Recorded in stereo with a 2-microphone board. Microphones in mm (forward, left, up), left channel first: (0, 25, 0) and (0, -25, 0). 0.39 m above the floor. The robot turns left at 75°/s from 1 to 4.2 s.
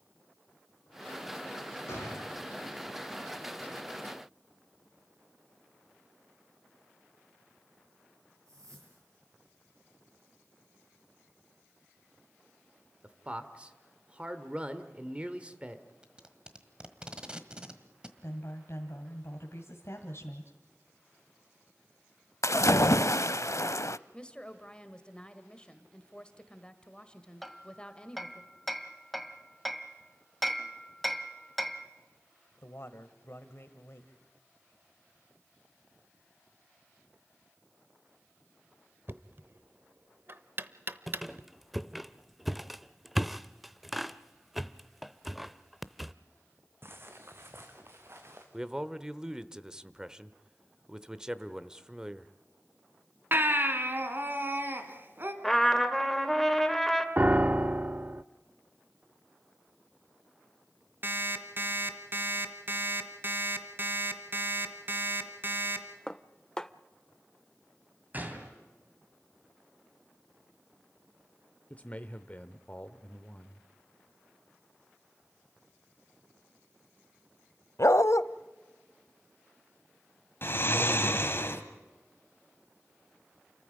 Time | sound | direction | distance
1.9 | a gunshot | 120° left | 7.5 m
8.5 | a whoosh | 80° right | 9.5 m
13.0 | a man speaking | 20° right (ahead or behind) | 1.5 m
16.0 | tape being pulled | 20° right (ahead or behind) | 1.5 m
18.2 | a woman speaking | 60° left (ahead or behind) | 2.0 m
22.4 | a splash | 80° left | 0.5 m
24.1 | a woman speaking | 20° left (ahead or behind) | 1.6 m
27.4 | hammering | centre (ahead or behind) | 1.3 m
32.6 | a man speaking | 55° left (ahead or behind) | 1.6 m
39.1 | knocking | 45° right (ahead or behind) | 0.7 m
41.1 | a squeak | centre (ahead or behind) | 0.6 m
46.8 | footsteps | 50° right (ahead or behind) | 1.8 m
48.5 | a man speaking | 15° right (ahead or behind) | 0.9 m
53.3 | a baby crying | 45° right (ahead or behind) | 1.9 m
55.4 | a trumpet | 5° left (ahead or behind) | 1.6 m
57.2 | a piano | 35° right (ahead or behind) | 0.6 m
61.0 | an alarm clock | 45° right (ahead or behind) | 1.7 m
66.1 | dishes clattering | 15° left (ahead or behind) | 0.6 m
68.1 | a gunshot | 35° right (ahead or behind) | 3 m
71.7 | a man speaking | 30° left (ahead or behind) | 0.8 m
77.8 | a dog barking | 70° left (ahead or behind) | 0.6 m
80.4 | snoring | 50° left (ahead or behind) | 1.8 m